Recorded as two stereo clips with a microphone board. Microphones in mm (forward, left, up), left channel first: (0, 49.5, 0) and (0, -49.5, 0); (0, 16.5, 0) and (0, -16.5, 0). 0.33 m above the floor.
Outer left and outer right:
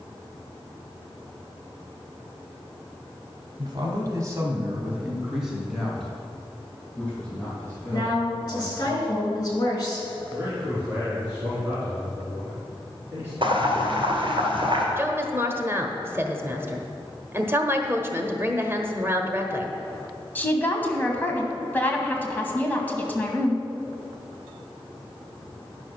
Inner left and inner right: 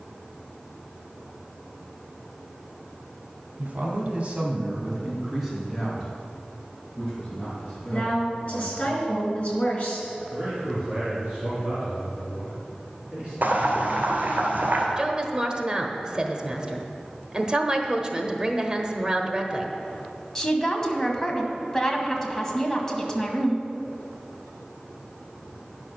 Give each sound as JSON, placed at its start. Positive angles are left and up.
{"t": 3.6, "sound": "a man speaking", "side_deg": -50, "distance_m": 2.5}
{"t": 7.9, "sound": "a woman speaking", "side_deg": 40, "distance_m": 4.0}
{"t": 10.3, "sound": "a man speaking", "side_deg": -20, "distance_m": 3.5}
{"t": 13.4, "sound": "boiling", "side_deg": -55, "distance_m": 2.0}
{"t": 15.0, "sound": "a woman speaking", "side_deg": -25, "distance_m": 1.0}
{"t": 20.4, "sound": "a woman speaking", "side_deg": 15, "distance_m": 1.9}